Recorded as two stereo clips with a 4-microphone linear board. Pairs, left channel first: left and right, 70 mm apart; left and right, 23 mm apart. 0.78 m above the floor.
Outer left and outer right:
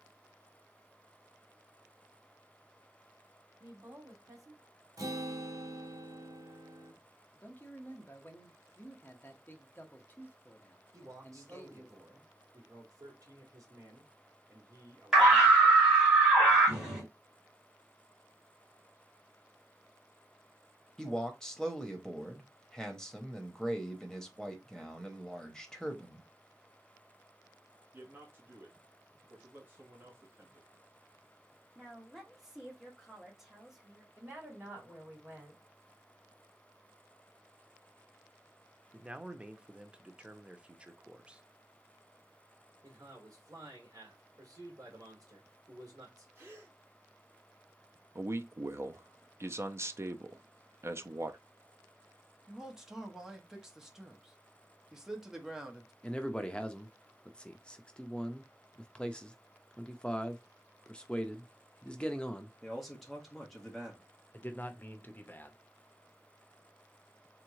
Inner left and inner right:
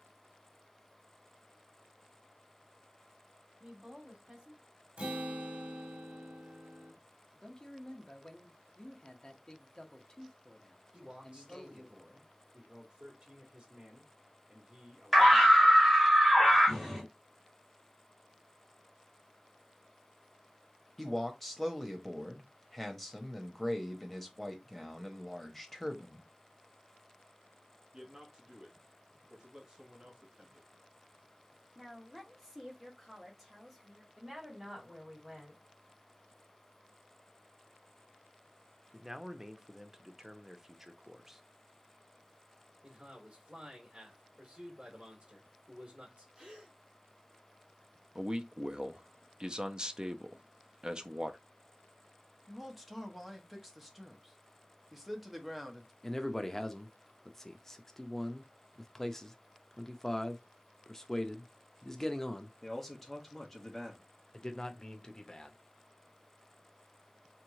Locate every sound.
3.6 s a woman speaking: 50° right (ahead or behind), 1.5 m
5.0 s a guitar: 70° right (ahead or behind), 1.3 m
7.4 s a man speaking: 25° left (ahead or behind), 0.9 m
10.9 s a man speaking: 55° right (ahead or behind), 2.5 m
12.5 s a man speaking: 55° right (ahead or behind), 2.5 m
15.1 s a scream: 10° right (ahead or behind), 2.5 m
21.0 s a man speaking: 5° left (ahead or behind), 0.7 m
27.9 s a man speaking: 30° right (ahead or behind), 1.2 m
31.8 s a woman speaking: 5° right (ahead or behind), 1.8 m
34.2 s a woman speaking: 25° right (ahead or behind), 2.5 m
38.9 s a man speaking: 15° right (ahead or behind), 0.6 m
42.8 s a man speaking: 55° right (ahead or behind), 2.0 m
46.4 s a gasp: 35° right (ahead or behind), 2 m
48.1 s a man speaking: 40° right (ahead or behind), 0.5 m
52.5 s a man speaking: 5° right (ahead or behind), 1.1 m
56.0 s a man speaking: 15° left (ahead or behind), 0.5 m
62.6 s a man speaking: 5° left (ahead or behind), 1.3 m
64.3 s a man speaking: 25° left (ahead or behind), 0.7 m